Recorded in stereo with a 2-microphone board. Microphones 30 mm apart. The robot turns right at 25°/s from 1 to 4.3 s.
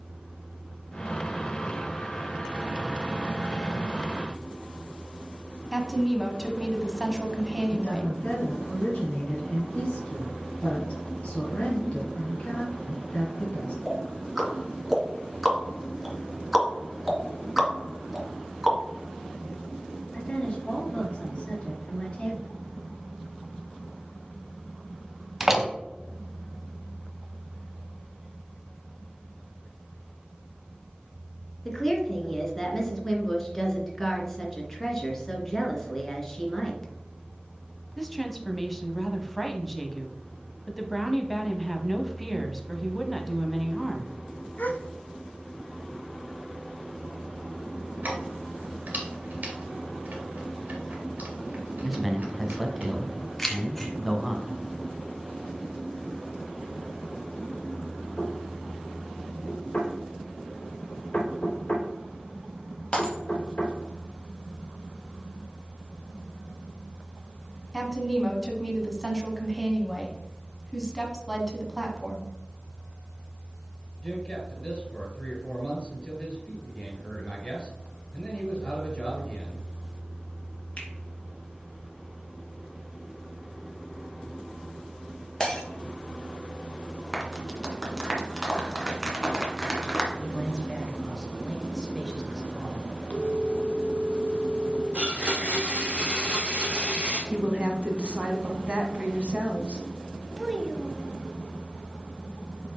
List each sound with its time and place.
5.7 s a woman speaking: centre (ahead or behind), 1.2 m
7.7 s a woman speaking: 40° left (ahead or behind), 1.7 m
13.8 s ticking: 5° right (ahead or behind), 2 m
20.1 s a woman speaking: 25° left (ahead or behind), 3 m
25.4 s a door slam: 10° right (ahead or behind), 1.0 m
31.6 s a woman speaking: 10° left (ahead or behind), 2 m
38.0 s a woman speaking: 5° left (ahead or behind), 1.1 m
44.6 s a gasp: 65° left (ahead or behind), 0.8 m
48.0 s keys jangling: 60° right (ahead or behind), 2 m
51.8 s a man speaking: 5° right (ahead or behind), 1.4 m
53.4 s keys jangling: 10° left (ahead or behind), 1.4 m
58.2 s knocking: 50° left (ahead or behind), 3 m
62.9 s breaking glass: 35° left (ahead or behind), 2.0 m
67.7 s a woman speaking: 10° left (ahead or behind), 1.9 m
74.0 s a man speaking: 30° left (ahead or behind), 3.5 m
80.8 s a finger snap: 50° left (ahead or behind), 2.5 m
85.4 s breaking glass: 20° left (ahead or behind), 2 m
87.1 s a clap: 5° right (ahead or behind), 1.6 m
90.2 s a man speaking: 15° left (ahead or behind), 2.5 m
93.1 s a phone ringing: 45° left (ahead or behind), 1.2 m
94.9 s a blender: 40° right (ahead or behind), 2.5 m
97.3 s a woman speaking: 40° right (ahead or behind), 1.5 m
100.4 s a child speaking: 15° right (ahead or behind), 0.6 m